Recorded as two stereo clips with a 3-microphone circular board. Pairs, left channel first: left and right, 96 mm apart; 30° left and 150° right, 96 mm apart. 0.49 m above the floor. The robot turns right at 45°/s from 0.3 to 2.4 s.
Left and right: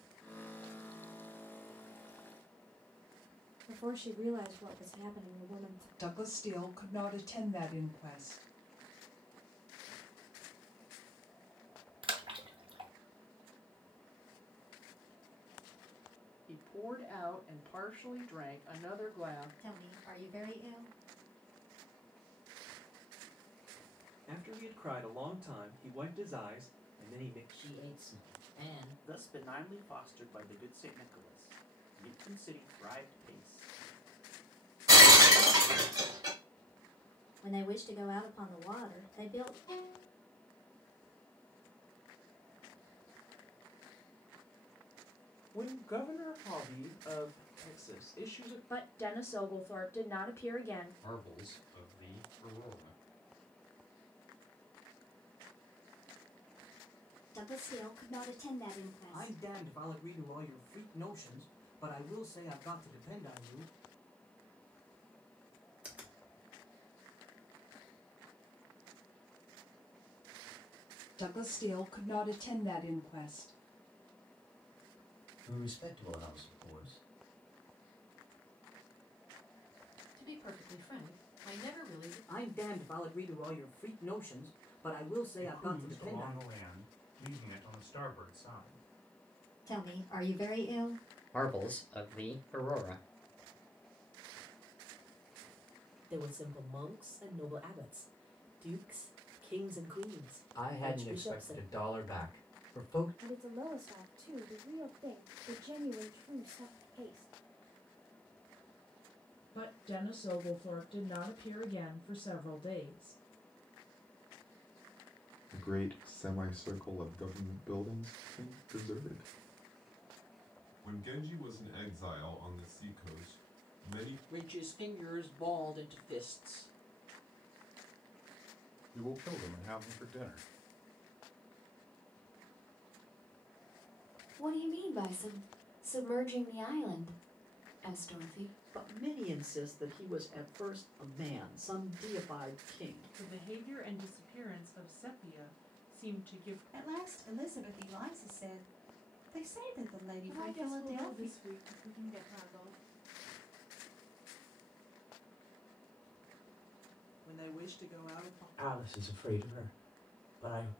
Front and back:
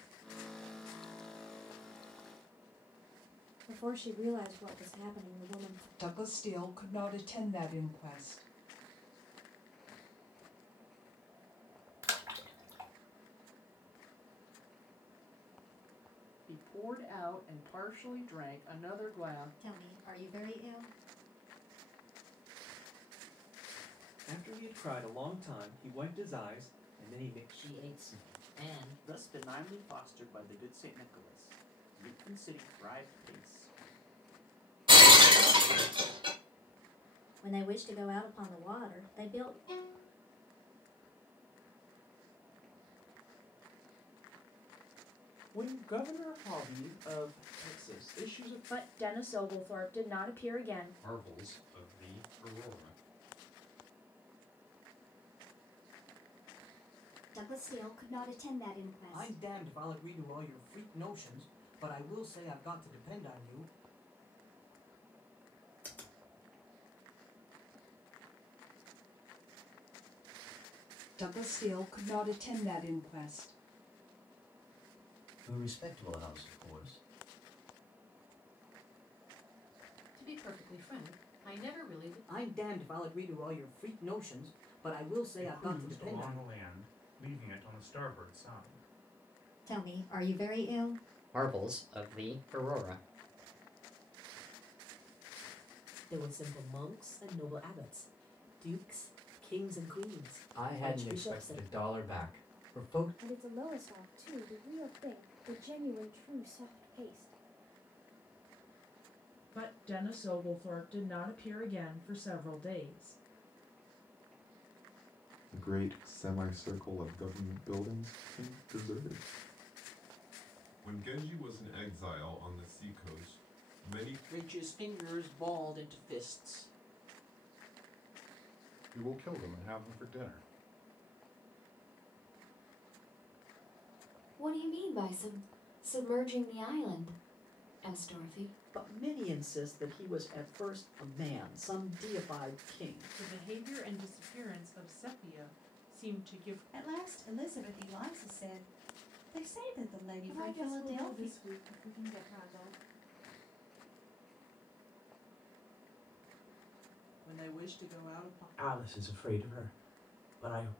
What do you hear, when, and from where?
3.7 s a woman speaking: 110° right, 0.8 m
6.0 s a woman speaking: 40° left, 1.8 m
12.0 s a splash: 90° right, 0.6 m
16.5 s a woman speaking: 35° left, 0.8 m
19.6 s a woman speaking: 25° left, 1.8 m
24.3 s a man speaking: 30° right, 1.0 m
27.5 s a man speaking: 95° left, 2 m
29.0 s a man speaking: 50° left, 1.1 m
34.9 s breaking glass: 135° right, 0.7 m
37.4 s a woman speaking: 70° left, 1.0 m
39.7 s a violin: 55° left, 0.9 m
45.5 s a woman speaking: 45° left, 1.2 m
48.7 s a woman speaking: 70° left, 0.8 m
51.0 s a man speaking: 85° left, 2 m
57.3 s a woman speaking: 60° left, 1.0 m
59.1 s a man speaking: 40° left, 1.8 m
65.8 s a finger snap: 25° right, 0.9 m
71.2 s a woman speaking: 75° left, 1.6 m
75.5 s a man speaking: 75° left, 2.5 m
80.2 s a woman speaking: 80° left, 1.8 m
82.3 s a man speaking: 95° left, 0.8 m
85.4 s a man speaking: 65° left, 2.5 m
89.7 s a woman speaking: 60° left, 1.0 m
91.3 s a man speaking: 145° left, 0.7 m
96.1 s a woman speaking: 40° right, 1.3 m
100.5 s a man speaking: 60° left, 1.7 m
103.2 s a woman speaking: 105° right, 0.8 m
109.5 s a woman speaking: 105° left, 1.6 m
115.5 s a man speaking: 40° left, 0.9 m
120.8 s a man speaking: 50° left, 2.5 m
124.3 s a woman speaking: 85° left, 2 m
128.9 s a man speaking: 160° left, 0.7 m
134.4 s a woman speaking: 30° left, 1.5 m
138.7 s a man speaking: 40° right, 1.2 m
143.2 s a woman speaking: 125° left, 1.0 m
146.7 s a woman speaking: 40° right, 1.6 m
150.3 s a woman speaking: 5° right, 0.9 m
157.2 s a woman speaking: 50° left, 1.0 m
158.6 s a woman speaking: 90° left, 2.5 m